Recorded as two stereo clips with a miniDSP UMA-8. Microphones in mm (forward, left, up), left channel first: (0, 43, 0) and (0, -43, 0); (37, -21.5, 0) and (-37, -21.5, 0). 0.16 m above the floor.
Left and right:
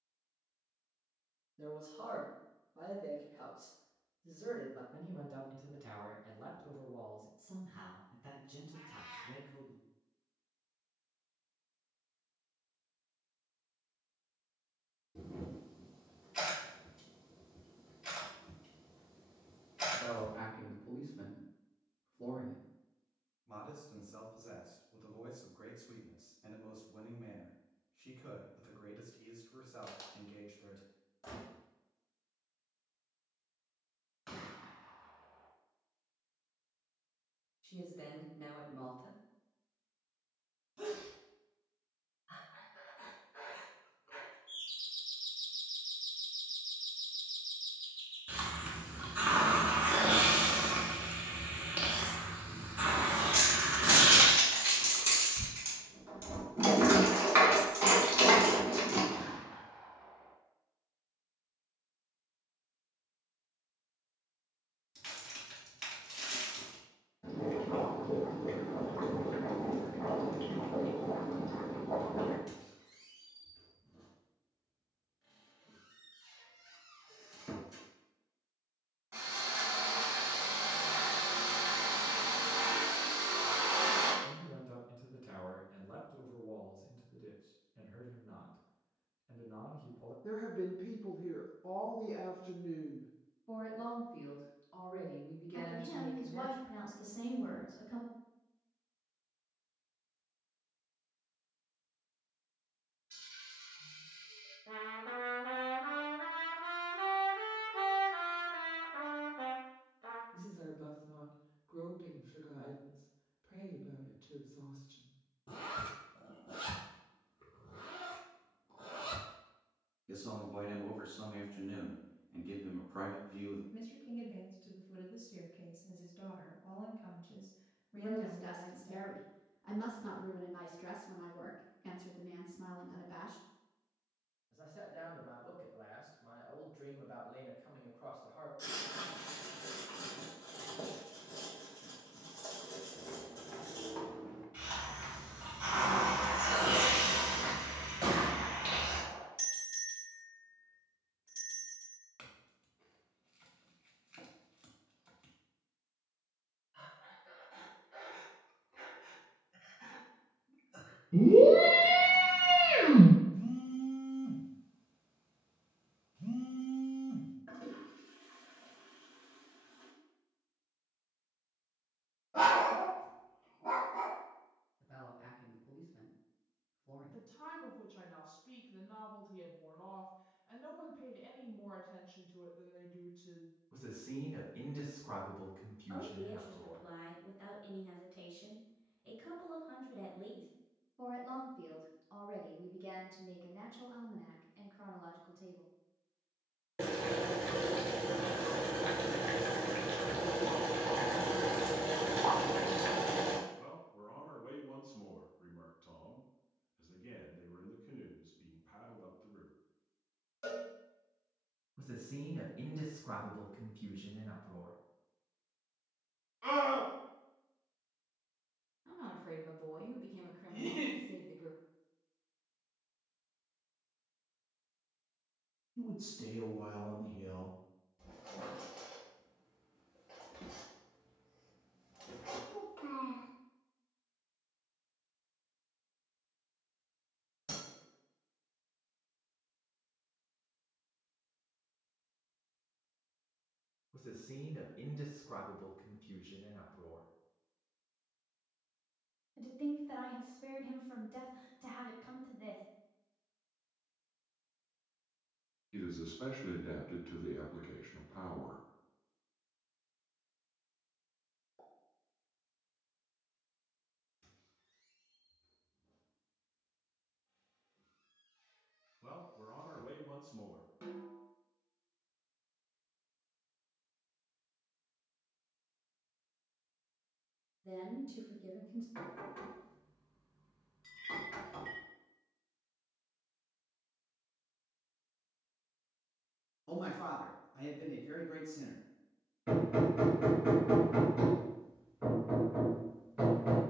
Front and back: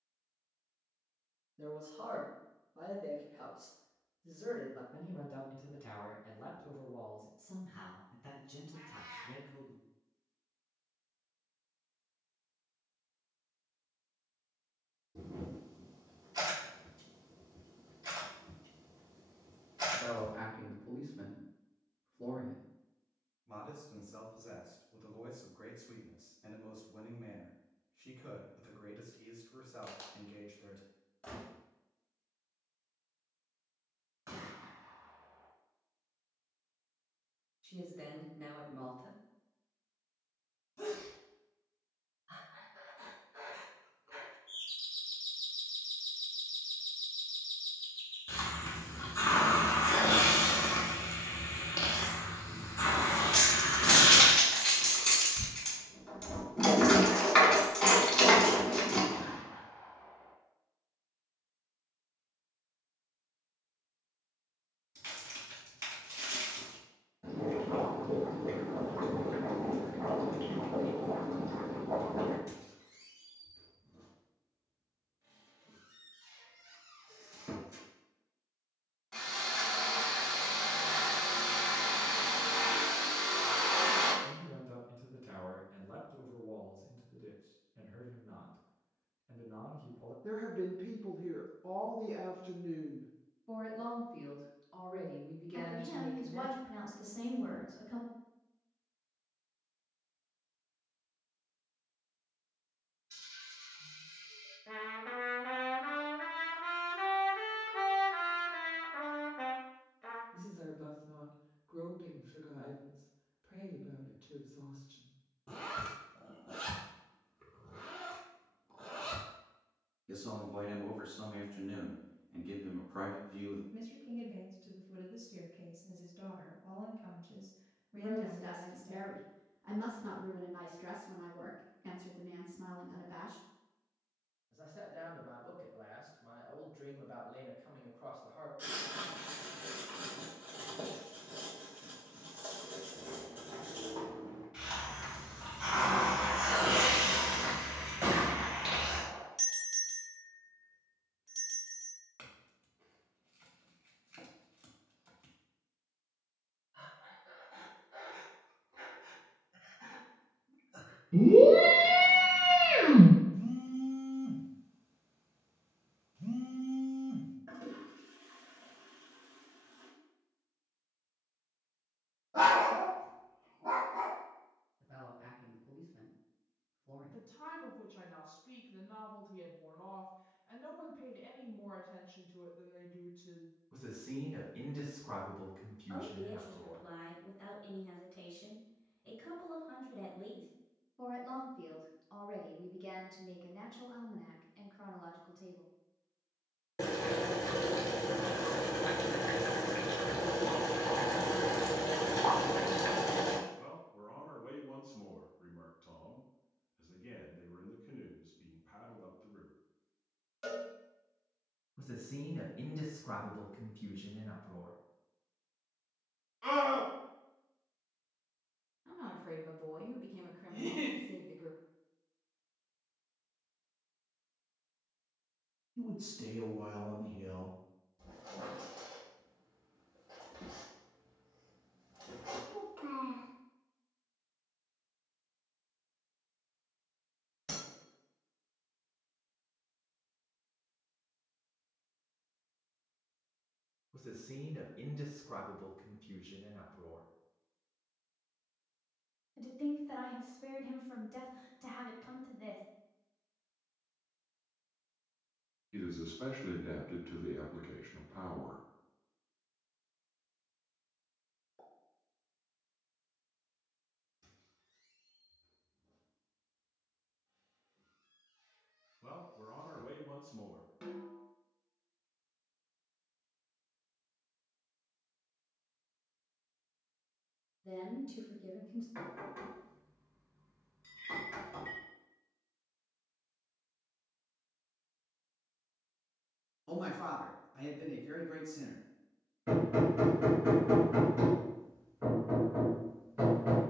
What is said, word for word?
There was harm by a big house, deserted by... Bunny went up into the tower and leapt over walls. Somehow, at that gentle touch, Redcoat... So, acting the policeman, Florian. Modest and self-possessed, with a voice of great sweetness and a most winning manner, she could, with the greatest ease to herself, engage their attention. She is then now at Malta? Bunny went up into the tower and leapt over walls into the ditch, and heard him knock. And anon he pulled... There have been people here all the afternoon. Or at Longfield. Already we began After him, to make his wife pronounced the same words, accompanied... Missus Arbuthnot groping for guidance, prayed about it to exhaustion. Guess I'll invite him over some afternoon and give him a private view of... Mister King advanced to the foot of the staircase as his daughter, all unconscious, ran down the side step. Buried. I must not ruin a nice dress when I work, answered the man, smiling unabashed. As I sat down to my book at last, my old dream about Lena coming across the harbor... Fellow acting the policeman, Florian. At the time of which I now speak, the novelty had worn off, and no one paid any more attention to it than they do to... Was a scene of indescribable confusion. Oh, yes, he replied, without any hesitation. A couple of hundred at least. For at Longfield, already we began to make a natural almanac and chronological table. Well, we're on our way once more, remarked Tom, as again they were in the canoes being paddled up the river. Was a scene of indescribable confusion and uproar. Ah! I'm not afraid of a boy who became a criminal to save the girl. He would stay a while on the hill. Papa. Was a scene of indescribable confusion and uproar. To think that I have spared him from death, to have it come to this. It is especially adapted to the application of power. Well, we're on our way once more. Then, to forgive and console. Oh, my father, I have been a very great sinner.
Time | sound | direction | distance
1.6 | a man speaking | 150° right | 2.0 m
4.9 | a man speaking | 25° right | 1.1 m
7.4 | a man speaking | 50° right | 1.3 m
8.7 | a cat meowing | 165° right | 0.9 m
15.2 | a camera shutter | 170° right | 1.1 m
19.9 | a man speaking | 135° left | 1.2 m
23.5 | a man speaking | 155° right | 1.1 m
29.8 | a crack | 50° left | 0.7 m
31.2 | a gunshot | 65° left | 0.8 m
34.3 | a gunshot | 175° left | 0.5 m
37.6 | a man speaking | 130° left | 1.2 m
40.8 | a sneeze | 20° right | 1.2 m
42.3 | breathing | 150° left | 0.5 m
44.5 | a doorbell | 50° left | 1.5 m
48.3 | a hiss | 25° right | 0.5 m
53.3 | keys jangling | 70° right | 0.8 m
59.1 | a gunshot | 10° right | 0.9 m
65.0 | a crack | 175° right | 1.9 m
67.2 | boiling | 140° left | 1.3 m
72.5 | a squeak | 175° right | 1.7 m
79.1 | sawing | 80° right | 0.7 m
84.2 | a man speaking | 160° right | 1.9 m
90.2 | a woman speaking | 130° left | 1.5 m
93.5 | a woman speaking | 70° left | 1.1 m
95.5 | a woman speaking | 85° left | 1.4 m
103.1 | a dropped coin | 150° right | 1.2 m
104.7 | a trumpet | 85° right | 0.7 m
110.3 | a woman speaking | 145° right | 1.8 m
115.5 | a zipper | 75° left | 0.7 m
120.1 | a man speaking | 120° right | 1.6 m
123.7 | a woman speaking | 155° left | 2.0 m
128.0 | a woman speaking | straight behind | 1.3 m
134.5 | a man speaking | 150° right | 1.4 m
138.6 | writing | 125° left | 0.8 m
142.9 | footsteps | 160° left | 1.5 m
144.5 | a hiss | 130° right | 1.1 m
148.0 | a gunshot | 130° right | 0.9 m
149.4 | a doorbell | 90° right | 1.4 m
152.2 | a clink | 155° right | 0.7 m
156.7 | breathing | 170° right | 1.0 m
161.1 | a scream | 105° left | 1.3 m
163.3 | a phone buzzing | 145° right | 0.6 m
167.5 | a toilet flushing | 150° right | 1.3 m
172.3 | a dog barking | 165° left | 1.5 m
174.8 | a man speaking | 160° left | 1.7 m
177.0 | a woman speaking | 25° left | 1.3 m
183.7 | a man speaking | 115° right | 1.1 m
185.9 | a woman speaking | 35° right | 1.6 m
191.0 | a woman speaking | 75° right | 1.3 m
196.8 | boiling | 30° right | 0.8 m
203.6 | a man speaking | 45° left | 1.1 m
210.4 | a cowbell | 90° left | 0.7 m
211.8 | a man speaking | 35° right | 1.8 m
216.4 | a scream | 110° right | 1.3 m
218.8 | a woman speaking | 135° right | 1.4 m
220.5 | a giggle | 165° right | 1.3 m
225.8 | a man speaking | 120° left | 1.3 m
228.0 | a squeak | 170° right | 0.9 m
232.5 | a child speaking | 140° left | 0.8 m
237.5 | breaking glass | 85° left | 0.9 m
243.9 | a man speaking | 60° left | 1.6 m
249.4 | a woman speaking | 80° right | 1.5 m
255.7 | a man speaking | 160° left | 1.2 m
261.6 | a pop | 65° left | 1.0 m
264.2 | a squeak | 160° left | 1.1 m
269.0 | a man speaking | 5° left | 1.1 m
270.8 | a snare drum | 110° right | 0.8 m
277.6 | a woman speaking | 55° right | 1.1 m
278.9 | knocking | 150° left | 1.7 m
280.8 | a clink | straight ahead | 1.2 m
286.7 | a man speaking | 90° left | 1.5 m
289.5 | hammering | 150° right | 1.7 m